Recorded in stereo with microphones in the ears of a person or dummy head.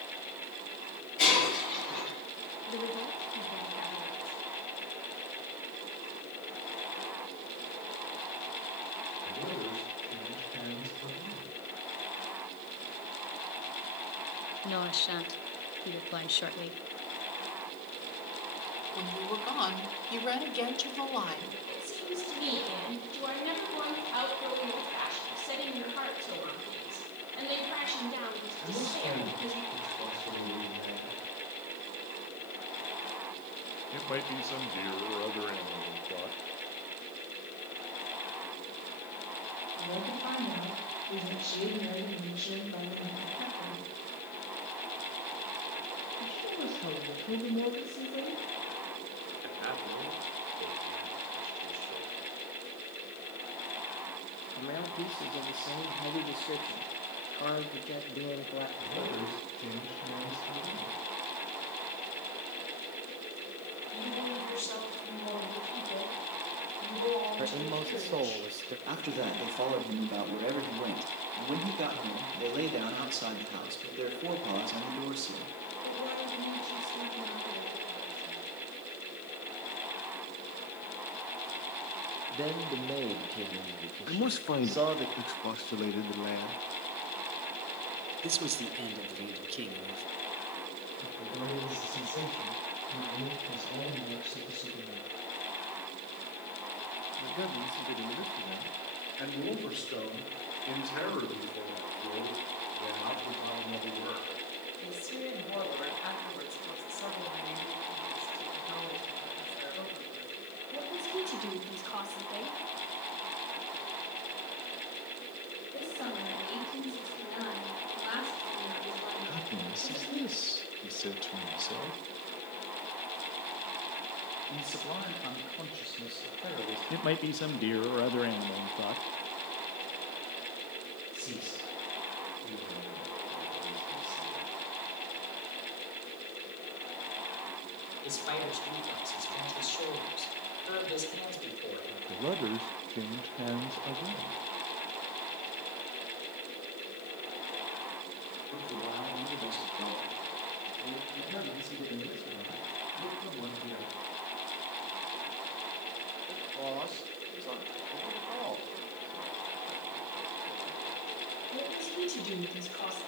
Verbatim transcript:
No, I shan't, he replied shortly. When you were gone, he ran again to the line. It seems to me, Anne, you are never going to outgrow your passion, setting your heart so on things, and then crashing down into despair because you... It might be some deer or other animal, he thought. What to find out is that she had married Richard by the name of Pepper. She was told to who the Morris is in? I have no The round pieces of the same heavy description, carved with jet blue and black letters, changed hands to the Her inmost soul was stripped. After that, they followed him about wherever he went, and when he got home, they lay down outside the house with their forepaws on the door sill. Then the maid came in the kitchen. I must find out that expostulated the lad. This was the end of the Angel King. The word was a sensation, and it moved his own marks of the Superman. The governs did a lift to them, and Wolverstone, in terror before that field, ran out to find another work. The Assyrian warlord afterwards caused several American kings to acknowledge him as their overlord. What was he to do with these costly things? This summer in eighteen sixty-nine, the last year of his life. What happiness is this? He said to himself. In sublime unconsciousness of heroism. It might be some deer or other animal, he thought. Cease. His fighter's reflexes bent his shoulders, curved his hands before him. The letters changed hands again. Look the wild and the best of God. The heavens he did in this one. Look the one here. Boss, it's not at all. What was he to do with these costly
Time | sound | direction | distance
1.2 | breaking glass | 75° left (ahead or behind) | 7.5 m
2.7 | a woman speaking | 65° left (ahead or behind) | 3 m
9.2 | a man speaking | 60° left (ahead or behind) | 5.5 m
14.6 | a woman speaking | 60° left (ahead or behind) | 0.7 m
18.9 | a woman speaking | 25° left (ahead or behind) | 1.9 m
21.7 | a woman speaking | 20° left (ahead or behind) | 5 m
28.6 | a man speaking | 50° left (ahead or behind) | 6 m
33.9 | a man speaking | 15° left (ahead or behind) | 1.1 m
39.8 | a woman speaking | 70° left (ahead or behind) | 4 m
46.2 | a woman speaking | 75° left (ahead or behind) | 3 m
49.4 | a man speaking | 75° right (ahead or behind) | 1.9 m
54.6 | a man speaking | 45° left (ahead or behind) | 0.9 m
58.8 | a man speaking | 75° left (ahead or behind) | 6 m
63.9 | a woman speaking | 85° left | 8 m
67.4 | a man speaking | 35° right (ahead or behind) | 1.0 m
68.9 | a man speaking | 35° right (ahead or behind) | 2.5 m
75.8 | a woman speaking | 50° left (ahead or behind) | 4.5 m
82.3 | a man speaking | 15° right (ahead or behind) | 1.2 m
84.1 | a man speaking | 55° left (ahead or behind) | 0.7 m
88.2 | a man speaking | 35° right (ahead or behind) | 1.2 m
91.0 | a man speaking | 55° left (ahead or behind) | 6.5 m
97.2 | a man speaking | 50° left (ahead or behind) | 1.3 m
99.2 | a man speaking | 80° left | 4.5 m
104.8 | a woman speaking | 85° left | 8 m
110.7 | a woman speaking | centre (ahead or behind) | 2.5 m
115.7 | a woman speaking | 75° left (ahead or behind) | 7.5 m
119.2 | a man speaking | 25° left (ahead or behind) | 1.1 m
124.5 | a man speaking | 25° left (ahead or behind) | 1.7 m
126.9 | a man speaking | 80° left | 0.6 m
131.1 | a man speaking | 70° left (ahead or behind) | 6 m
138.0 | a man speaking | 60° left (ahead or behind) | 5.5 m
142.1 | a man speaking | 25° right (ahead or behind) | 0.5 m
148.5 | a man speaking | 30° left (ahead or behind) | 4 m
151.1 | a man speaking | 75° left (ahead or behind) | 9 m
156.3 | a man speaking | 15° right (ahead or behind) | 1.8 m
161.5 | a woman speaking | 50° left (ahead or behind) | 9.5 m